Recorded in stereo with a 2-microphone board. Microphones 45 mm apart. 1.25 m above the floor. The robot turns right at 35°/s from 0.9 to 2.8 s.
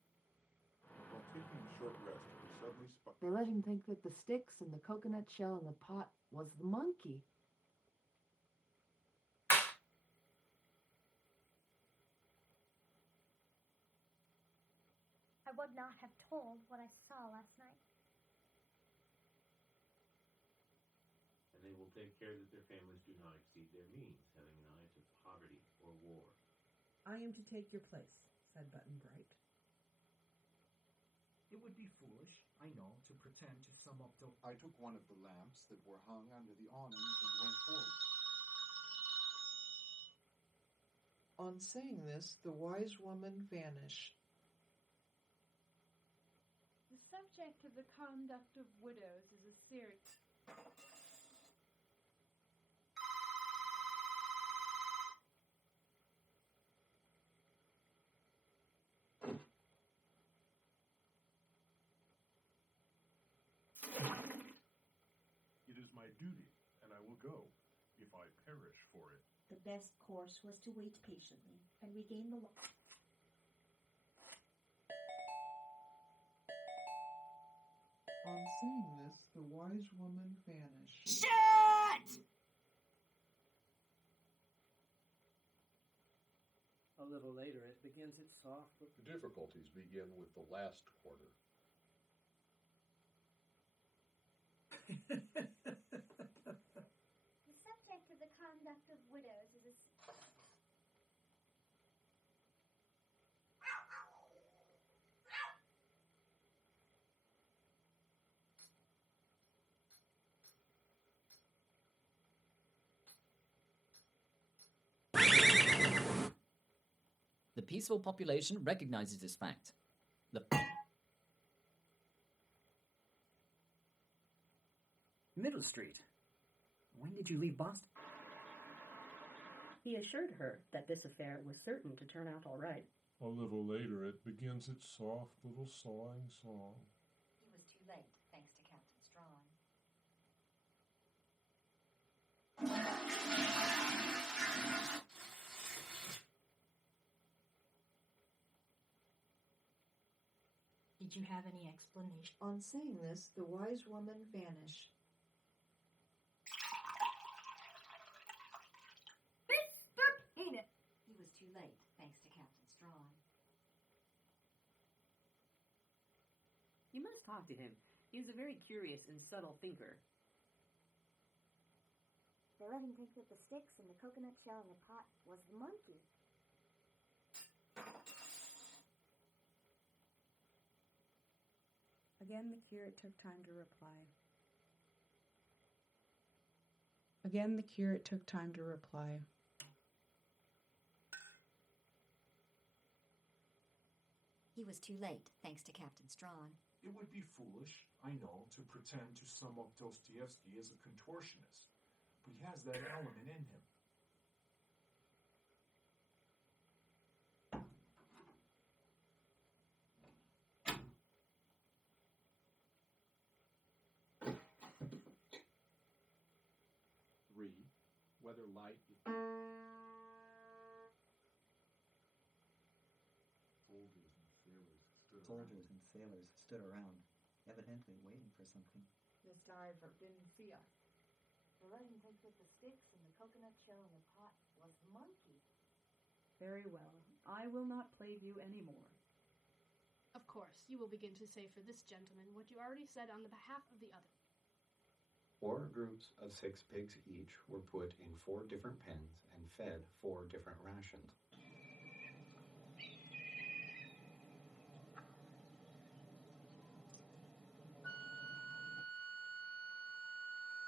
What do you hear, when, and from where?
1.1 s a man speaking: 90° left, 2.5 m; by 3.1 s 150° left, 2.5 m
3.2 s a woman speaking: 30° left (ahead or behind), 0.8 m
9.5 s a clap: 55° left (ahead or behind), 1.0 m
15.5 s a woman speaking: 40° right (ahead or behind), 0.6 m
21.5 s a man speaking: 30° left (ahead or behind), 2.5 m
27.1 s a woman speaking: 60° right (ahead or behind), 0.7 m
31.5 s a man speaking: 35° left (ahead or behind), 1.2 m
34.4 s a man speaking: 25° left (ahead or behind), 3.5 m
36.9 s a phone ringing: 40° left (ahead or behind), 3 m
41.4 s a woman speaking: 10° left (ahead or behind), 1.8 m
46.9 s a woman speaking: 25° right (ahead or behind), 0.9 m
50.0 s a clunk: 25° left (ahead or behind), 5 m
53.0 s a phone ringing: 5° left (ahead or behind), 2.5 m
59.2 s a thud: 30° left (ahead or behind), 2.5 m
63.8 s a splash: 35° right (ahead or behind), 0.7 m
65.7 s a man speaking: 40° right (ahead or behind), 1.1 m
69.5 s a woman speaking: 30° left (ahead or behind), 5 m
72.6 s scissors: 50° right (ahead or behind), 0.8 m
74.9 s a ringtone: 55° right (ahead or behind), 0.8 m
78.2 s a woman speaking: 20° left (ahead or behind), 4.5 m
81.1 s a shout: 15° right (ahead or behind), 0.6 m
87.0 s a man speaking: 60° right (ahead or behind), 1.0 m
89.0 s a man speaking: 15° left (ahead or behind), 4.5 m
94.7 s a giggle: 70° left (ahead or behind), 0.9 m
97.5 s a woman speaking: 40° left (ahead or behind), 3 m
100.0 s a drawer: 30° left (ahead or behind), 3.5 m
103.6 s an explosion: centre (ahead or behind), 1.3 m
108.6 s a clink: 35° left (ahead or behind), 3.5 m
115.1 s a bird: centre (ahead or behind), 0.5 m
117.6 s a man speaking: 5° right (ahead or behind), 0.5 m
120.5 s a thud: 5° left (ahead or behind), 2 m
125.4 s a man speaking: 60° right (ahead or behind), 0.7 m
128.0 s boiling: 45° left (ahead or behind), 2.5 m
129.8 s a woman speaking: 50° left (ahead or behind), 1.2 m
133.2 s a man speaking: centre (ahead or behind), 0.7 m
137.4 s a woman speaking: 35° left (ahead or behind), 3 m
142.6 s a toilet flushing: 15° left (ahead or behind), 4 m
145.1 s tearing paper: 10° left (ahead or behind), 2.5 m
151.0 s a woman speaking: 15° right (ahead or behind), 1.3 m
152.4 s a woman speaking: 5° left (ahead or behind), 3 m
156.5 s a splash: 15° left (ahead or behind), 1.0 m
159.5 s a shout: 35° left (ahead or behind), 0.7 m
161.1 s a woman speaking: 10° left (ahead or behind), 3.5 m
166.9 s a man speaking: 40° left (ahead or behind), 0.8 m
172.6 s a woman speaking: 55° right (ahead or behind), 0.8 m
177.3 s a clunk: 20° left (ahead or behind), 3.5 m
182.2 s a woman speaking: 60° left (ahead or behind), 0.6 m
187.2 s a woman speaking: 15° left (ahead or behind), 0.6 m
189.6 s a snare drum: 50° left (ahead or behind), 0.5 m
191.1 s a clink: 70° right (ahead or behind), 0.7 m
194.6 s a woman speaking: 5° right (ahead or behind), 0.7 m
196.8 s a man speaking: 10° left (ahead or behind), 3 m
202.7 s whispering: 55° left (ahead or behind), 1.6 m
207.5 s a door slam: 15° left (ahead or behind), 4 m
214.2 s a thud: 30° left (ahead or behind), 2.5 m
217.3 s a man speaking: 25° left (ahead or behind), 1.5 m
219.1 s a piano: 25° left (ahead or behind), 3.5 m
223.6 s a man speaking: 40° left (ahead or behind), 3.5 m
225.2 s a man speaking: 15° right (ahead or behind), 1.8 m
229.2 s a woman speaking: 30° left (ahead or behind), 2.5 m
231.6 s a woman speaking: 40° left (ahead or behind), 2.5 m
236.4 s a woman speaking: 60° right (ahead or behind), 0.6 m
240.1 s a woman speaking: 20° left (ahead or behind), 0.9 m
245.4 s a man speaking: 5° left (ahead or behind), 1.8 m
251.3 s a bird: 25° left (ahead or behind), 0.8 m
257.8 s a flute: 25° left (ahead or behind), 1.6 m